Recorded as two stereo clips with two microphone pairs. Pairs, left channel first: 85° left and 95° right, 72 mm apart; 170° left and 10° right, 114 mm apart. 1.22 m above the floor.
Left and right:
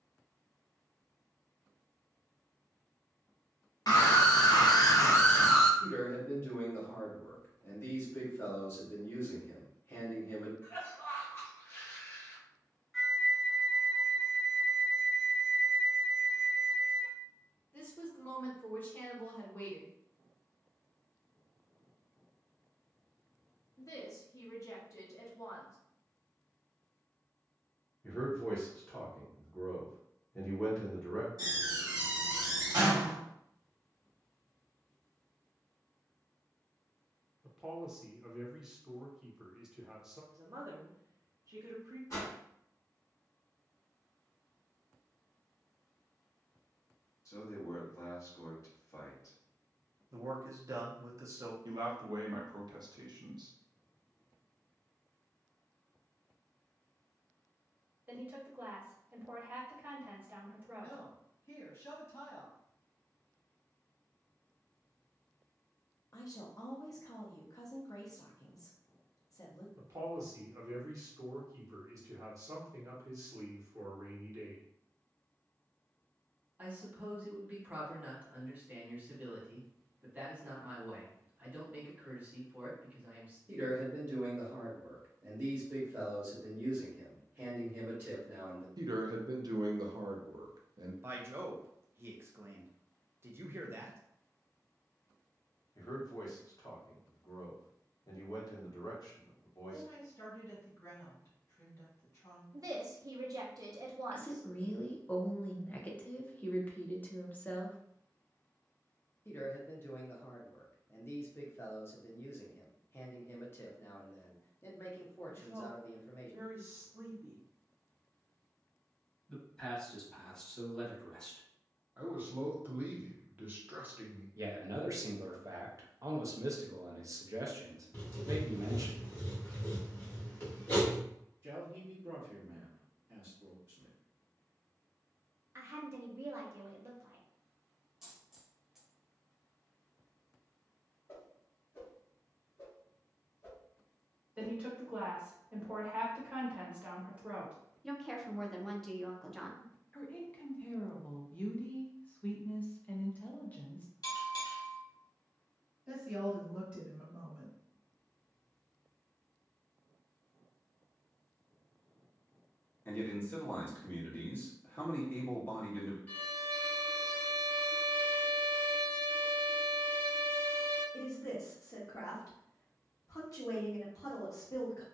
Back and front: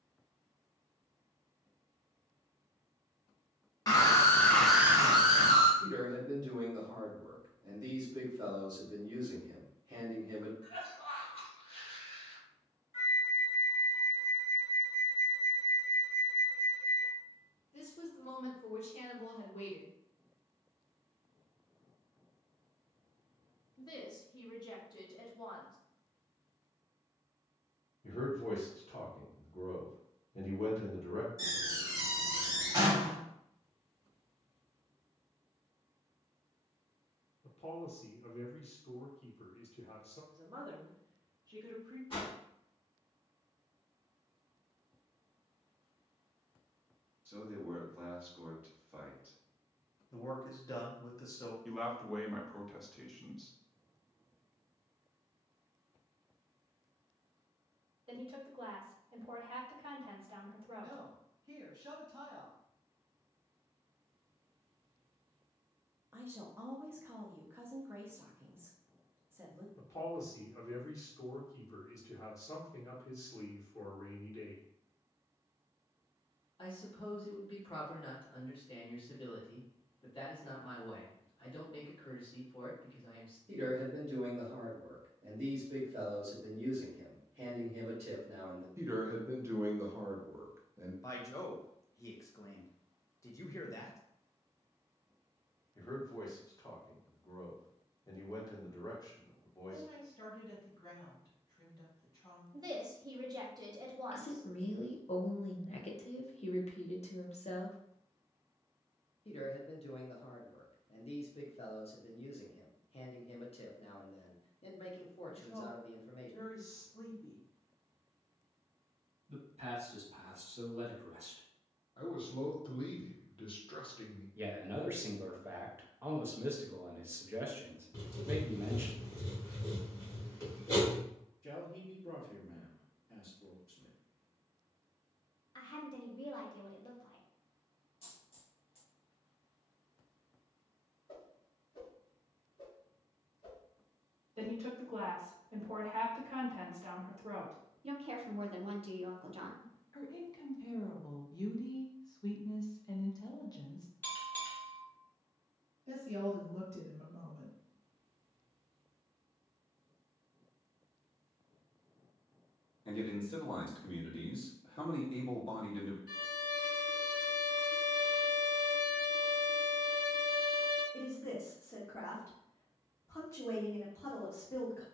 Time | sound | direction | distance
3.9 | a scream | 110° left | 1.0 m
5.8 | a man speaking | 40° left | 1.1 m
10.6 | a cough | 145° left | 1.1 m
12.9 | a flute | 175° left | 0.9 m
17.7 | a woman speaking | 155° left | 0.8 m
23.8 | a woman speaking | 120° left | 0.8 m
28.0 | a man speaking | 160° left | 0.8 m
31.4 | a door slam | 70° right | 1.1 m
37.4 | a man speaking | 170° right | 0.8 m
40.3 | a woman speaking | 65° right | 0.8 m
42.1 | a whoosh | 130° left | 1.1 m
47.2 | a man speaking | 60° left | 0.7 m
50.1 | a man speaking | 135° right | 0.7 m
51.6 | a man speaking | 105° right | 0.7 m
58.1 | a woman speaking | 35° right | 1.0 m
60.8 | a man speaking | 45° left | 1.3 m
66.1 | a woman speaking | 60° left | 0.6 m
69.8 | a man speaking | 130° right | 1.0 m
76.6 | a man speaking | 155° right | 1.2 m
83.5 | a man speaking | 45° right | 1.0 m
88.8 | a man speaking | 80° right | 0.5 m
91.0 | a man speaking | 135° right | 0.6 m
95.8 | a man speaking | 115° left | 0.9 m
99.7 | a woman speaking | 125° left | 1.4 m
102.5 | a woman speaking | 65° right | 0.7 m
104.1 | a woman speaking | 155° left | 0.6 m
109.2 | a man speaking | 145° left | 0.7 m
115.3 | a woman speaking | 140° right | 0.9 m
119.3 | a man speaking | 10° left | 0.9 m
122.0 | a man speaking | 155° right | 0.8 m
124.4 | a man speaking | 80° right | 0.6 m
127.9 | writing | 125° left | 1.2 m
131.4 | a man speaking | 135° right | 0.9 m
135.6 | a woman speaking | 140° right | 0.7 m
138.0 | a dropped coin | 175° right | 1.0 m
141.1 | a whoosh | 140° left | 1.0 m
144.4 | a woman speaking | 25° right | 0.8 m
147.8 | a woman speaking | straight ahead | 0.5 m
149.9 | a woman speaking | 145° left | 0.6 m
154.0 | a bell | 100° left | 0.9 m
155.9 | a woman speaking | 20° right | 0.9 m
162.8 | a man speaking | 145° left | 0.8 m
166.1 | a violin | 30° left | 1.3 m
170.9 | a woman speaking | 105° left | 0.9 m